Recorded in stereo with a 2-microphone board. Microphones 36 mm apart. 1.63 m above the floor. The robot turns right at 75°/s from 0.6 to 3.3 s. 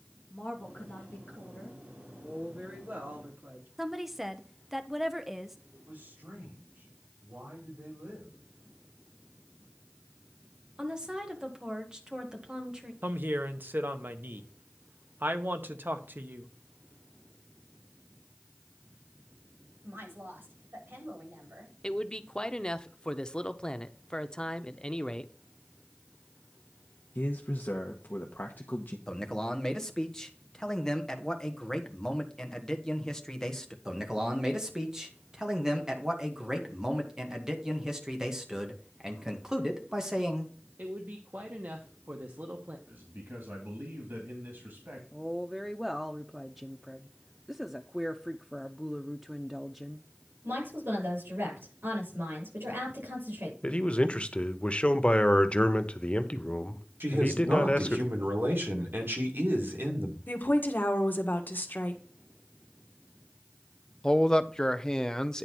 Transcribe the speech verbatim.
Marble could not be colder. Oh, very well, replied George. Somebody said that whatever is was strange. Why did they live? On the side of the porch toward the plum tree. Come here and sit on my knee. I want to talk to you. Mine's lost, but Pen will remember. It would be quite enough for this little planet, for a time at any rate. Is reserved for the practical genius. So Nicolon made a speech, telling them at what a great moment in Adityan history they stood. So Nicolon made a speech, telling them at what a great moment in Adityan history they stood, and concluded by saying, it would be quite enough for this little planet. Because I believe that in this respect... Oh, very well, replied Jimfred. This is a queer freak for our Boolaroo to indulge in. Mike's was one of those direct, honest minds which are apt to concentrate. That he was interested was shown by our adjournment to the empty room. She has he did not ask a human relation, and she is in the... The appointed hour was about to strike. Hold up your hands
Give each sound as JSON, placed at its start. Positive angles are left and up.
{"t": 0.3, "sound": "a woman speaking", "azimuth_deg": 30, "distance_m": 3.5}
{"t": 2.1, "sound": "a woman speaking", "azimuth_deg": 165, "distance_m": 2.5}
{"t": 3.8, "sound": "a woman speaking", "side_deg": -10, "distance_m": 0.9}
{"t": 5.7, "sound": "a man speaking", "side_deg": -80, "distance_m": 4.5}
{"t": 10.8, "sound": "a woman speaking", "side_deg": -25, "distance_m": 1.9}
{"t": 13.0, "sound": "a woman speaking", "side_deg": -70, "distance_m": 1.0}
{"t": 19.8, "sound": "a woman speaking", "side_deg": -80, "distance_m": 4.5}
{"t": 21.8, "sound": "a man speaking", "side_deg": 25, "distance_m": 0.7}
{"t": 27.1, "sound": "a man speaking", "side_deg": 50, "distance_m": 1.0}
{"t": 29.1, "sound": "a man speaking", "side_deg": 15, "distance_m": 1.4}
{"t": 33.9, "sound": "a man speaking", "side_deg": -20, "distance_m": 1.7}
{"t": 40.8, "sound": "a man speaking", "side_deg": -60, "distance_m": 1.1}
{"t": 42.9, "sound": "a man speaking", "side_deg": -75, "distance_m": 2.0}
{"t": 45.1, "sound": "a woman speaking", "side_deg": 0, "distance_m": 0.6}
{"t": 50.4, "sound": "a woman speaking", "side_deg": -85, "distance_m": 7.0}
{"t": 53.6, "sound": "a man speaking", "side_deg": 35, "distance_m": 0.9}
{"t": 57.0, "sound": "a man speaking", "side_deg": -80, "distance_m": 2.5}
{"t": 60.3, "sound": "a woman speaking", "side_deg": 55, "distance_m": 1.4}
{"t": 64.0, "sound": "a man speaking", "side_deg": 15, "distance_m": 0.7}